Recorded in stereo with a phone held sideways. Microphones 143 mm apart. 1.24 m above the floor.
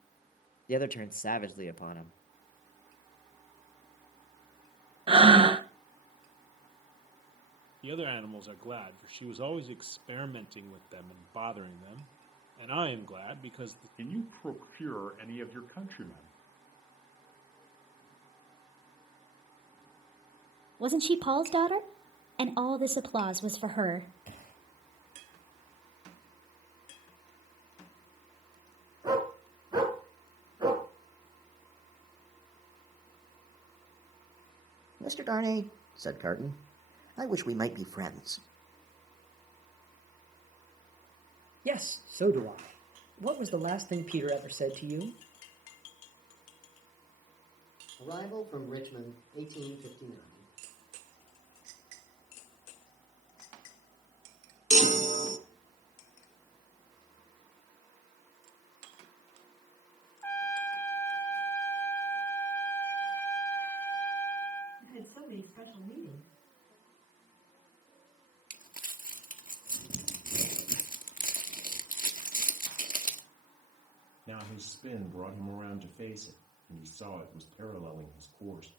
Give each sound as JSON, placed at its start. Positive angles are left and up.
{"t": 0.7, "sound": "a man speaking", "side_deg": 75, "distance_m": 0.6}
{"t": 5.1, "sound": "breathing", "side_deg": -35, "distance_m": 1.1}
{"t": 7.8, "sound": "a man speaking", "side_deg": -40, "distance_m": 0.7}
{"t": 14.0, "sound": "a man speaking", "side_deg": 10, "distance_m": 1.4}
{"t": 20.8, "sound": "a woman speaking", "side_deg": -40, "distance_m": 0.9}
{"t": 24.3, "sound": "a gunshot", "side_deg": 75, "distance_m": 3.5}
{"t": 29.0, "sound": "a dog barking", "side_deg": -30, "distance_m": 5.0}
{"t": 35.0, "sound": "a man speaking", "side_deg": -25, "distance_m": 0.8}
{"t": 41.6, "sound": "a man speaking", "side_deg": -65, "distance_m": 1.3}
{"t": 48.0, "sound": "a man speaking", "side_deg": 30, "distance_m": 3.5}
{"t": 54.7, "sound": "a chime", "side_deg": 55, "distance_m": 1.9}
{"t": 60.2, "sound": "a trumpet", "side_deg": 15, "distance_m": 2.5}
{"t": 64.8, "sound": "a woman speaking", "side_deg": 15, "distance_m": 10.0}
{"t": 68.5, "sound": "crumpling", "side_deg": 70, "distance_m": 1.4}
{"t": 74.3, "sound": "a man speaking", "side_deg": -45, "distance_m": 2.0}